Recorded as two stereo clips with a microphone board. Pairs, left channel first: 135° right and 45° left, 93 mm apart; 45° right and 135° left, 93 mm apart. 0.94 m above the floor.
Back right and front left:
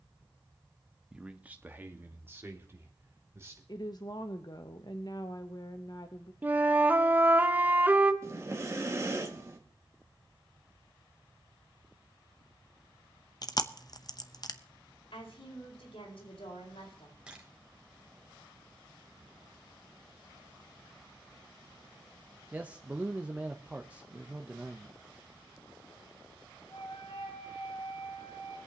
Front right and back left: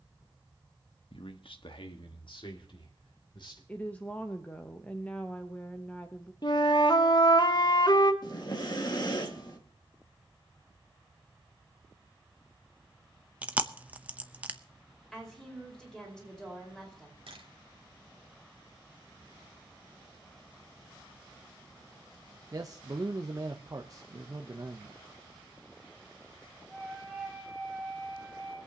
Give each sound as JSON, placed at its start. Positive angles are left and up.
{"t": 1.1, "sound": "a man speaking", "azimuth_deg": -35, "distance_m": 0.9}
{"t": 3.7, "sound": "a woman speaking", "azimuth_deg": -115, "distance_m": 0.7}
{"t": 6.4, "sound": "a flute", "azimuth_deg": -20, "distance_m": 1.0}
{"t": 8.2, "sound": "breathing", "azimuth_deg": -10, "distance_m": 1.6}
{"t": 13.4, "sound": "chewing", "azimuth_deg": -155, "distance_m": 0.7}
{"t": 15.1, "sound": "a woman speaking", "azimuth_deg": -130, "distance_m": 4.5}
{"t": 17.3, "sound": "a camera shutter", "azimuth_deg": 125, "distance_m": 1.7}
{"t": 22.5, "sound": "a man speaking", "azimuth_deg": 110, "distance_m": 0.7}
{"t": 26.7, "sound": "a flute", "azimuth_deg": -135, "distance_m": 2.5}